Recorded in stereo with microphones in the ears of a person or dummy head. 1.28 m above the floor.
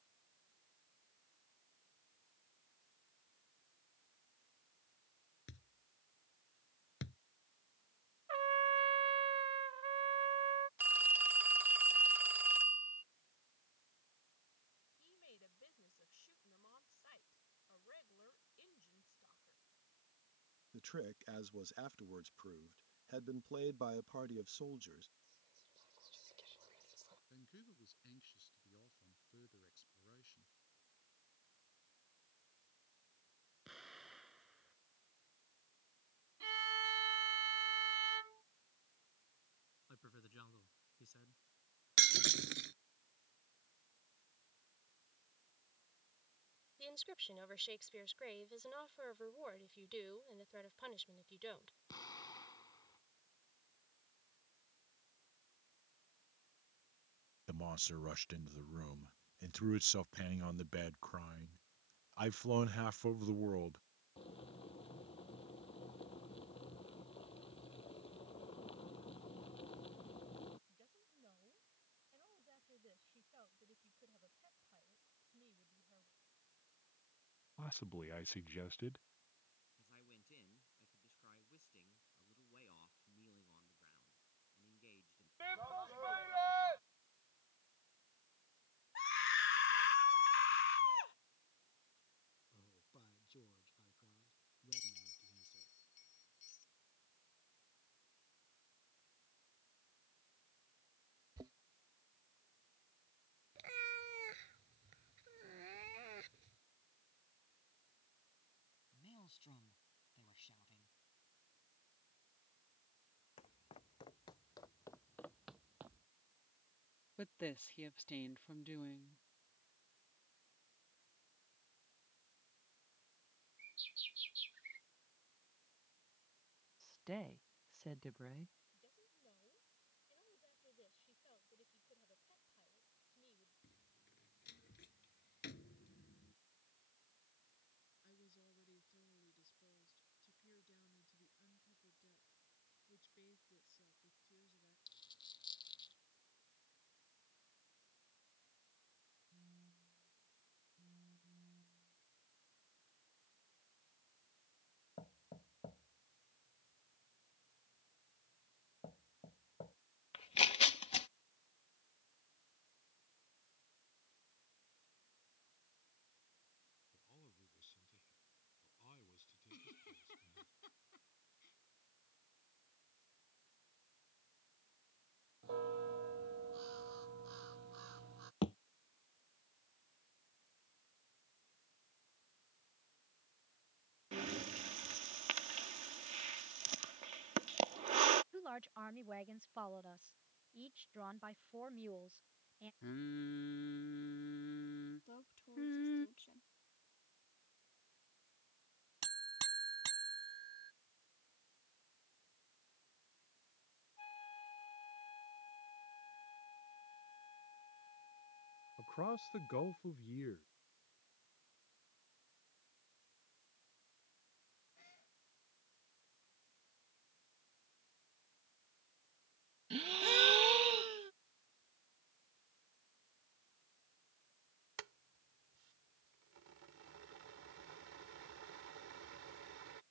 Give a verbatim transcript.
He made a business of shooting them off sight, a regular Injun stalker. The trick, as was afterwards proved, had been played by a party of soldiers. Vancouver was anxious to be off on further exploration. I prefer the jungle, he said. The inscription over Shakespeare's grave is an offer of reward if you do, and a threat of punishment if you don't. The monster rushed into the room and threw itself panting on the bed, crying, "I've flown half over the world. Doesn't know, and always after this she felt that if you could have a pet pirate, me would be her. Possibly, I suggested. As I went in, I could descry Wisting a little way off, kneeling on the ground, and engaged in... Oh, by George, I cried, reddening at the insult. Maelstrom, they were shouting. But this he abstained from doing. Stay, said Debray. Doesn't know, and always after this she felt that if you could have a pet pirate, me would... I was already thoroughly disposed to peer down into the unpeopled depth, which bathed itself with tears of ecstasy. Oliver was sent ahead, while I was to take his place in the... Two large army wagons followed us, each drawn by four mules, and mm. drove towards mm. extinction. Across the gulf of years.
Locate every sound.
5.5 s a thud: 70° left (ahead or behind)
8.3 s a trumpet: 35° right (ahead or behind)
10.8 s a phone ringing: 10° right (ahead or behind)
15.0 s a woman speaking: 75° left (ahead or behind)
20.7 s a man speaking: 70° right (ahead or behind)
25.2 s whispering: 30° right (ahead or behind)
27.3 s a man speaking: 65° left (ahead or behind)
33.6 s an explosion: 5° right (ahead or behind)
36.4 s a violin: 25° right (ahead or behind)
39.9 s a man speaking: 80° left
42.0 s breaking glass: 65° right (ahead or behind)
46.8 s a woman speaking: centre (ahead or behind)
51.9 s an explosion: 20° left (ahead or behind)
57.5 s a man speaking: 65° right (ahead or behind)
64.2 s boiling: 30° left (ahead or behind)
70.7 s a woman speaking: 30° right (ahead or behind)
77.6 s a man speaking: 10° left (ahead or behind)
79.8 s a man speaking: 45° left (ahead or behind)
85.4 s a shout: 20° right (ahead or behind)
89.0 s a scream: 55° left (ahead or behind)
92.5 s a man speaking: 30° left (ahead or behind)
94.7 s a bell: 40° left (ahead or behind)
101.4 s knocking: 20° right (ahead or behind)
103.5 s a cat meowing: 45° right (ahead or behind)
108.9 s a man speaking: 35° left (ahead or behind)
113.4 s footsteps: 30° left (ahead or behind); by 116.1 s 25° right (ahead or behind)
117.2 s a woman speaking: 10° left (ahead or behind)
123.6 s a bird: 10° right (ahead or behind)
126.8 s a woman speaking: centre (ahead or behind)
128.7 s a woman speaking: 35° left (ahead or behind)
133.6 s a door slam: 60° left (ahead or behind)
138.0 s a woman speaking: 60° left (ahead or behind)
144.9 s a dropped coin: 25° left (ahead or behind)
149.3 s a phone buzzing: 30° right (ahead or behind)
155.0 s knocking: 35° left (ahead or behind)
160.1 s tearing paper: 35° left (ahead or behind)
166.9 s a man speaking: 45° left (ahead or behind)
169.5 s a giggle: 50° left (ahead or behind)
175.4 s a bell: 65° right (ahead or behind)
178.4 s a thud: 25° left (ahead or behind)
184.1 s breathing: 40° right (ahead or behind)
188.3 s a woman speaking: 10° right (ahead or behind)
192.8 s singing: 65° left (ahead or behind)
195.1 s a woman speaking: 40° left (ahead or behind)
199.0 s a buzzer: 35° right (ahead or behind)
204.0 s a flute: 30° left (ahead or behind)
208.8 s a man speaking: 65° left (ahead or behind)
214.8 s a cat meowing: 45° left (ahead or behind)
219.7 s a gasp: 30° right (ahead or behind)
224.8 s boiling: 80° right